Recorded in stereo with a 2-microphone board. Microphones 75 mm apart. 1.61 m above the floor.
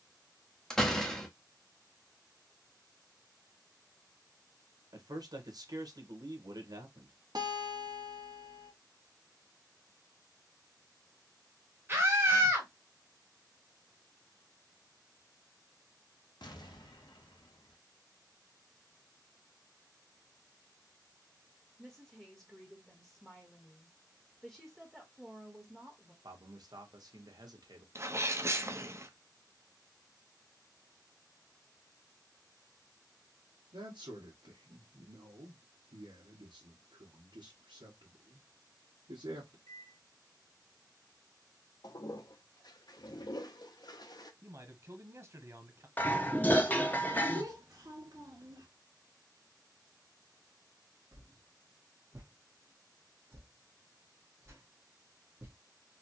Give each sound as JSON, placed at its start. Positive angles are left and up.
{"t": 0.7, "sound": "a door slam", "side_deg": 5, "distance_m": 0.8}
{"t": 4.9, "sound": "a man speaking", "side_deg": -65, "distance_m": 1.1}
{"t": 7.3, "sound": "a guitar", "side_deg": -60, "distance_m": 1.6}
{"t": 11.9, "sound": "a scream", "side_deg": -25, "distance_m": 1.4}
{"t": 16.4, "sound": "an explosion", "side_deg": 75, "distance_m": 0.9}
{"t": 21.8, "sound": "a woman speaking", "side_deg": -5, "distance_m": 1.1}
{"t": 26.2, "sound": "a man speaking", "side_deg": -65, "distance_m": 1.1}
{"t": 27.9, "sound": "a sneeze", "side_deg": -35, "distance_m": 0.8}
{"t": 33.7, "sound": "a man speaking", "side_deg": -85, "distance_m": 1.5}
{"t": 39.7, "sound": "a microwave", "side_deg": 65, "distance_m": 1.3}
{"t": 41.8, "sound": "a toilet flushing", "side_deg": 60, "distance_m": 0.5}
{"t": 44.4, "sound": "a man speaking", "side_deg": -40, "distance_m": 0.7}
{"t": 46.0, "sound": "dishes clattering", "side_deg": 25, "distance_m": 0.6}
{"t": 47.3, "sound": "a child speaking", "side_deg": -50, "distance_m": 1.5}
{"t": 51.1, "sound": "a whoosh", "side_deg": -40, "distance_m": 1.2}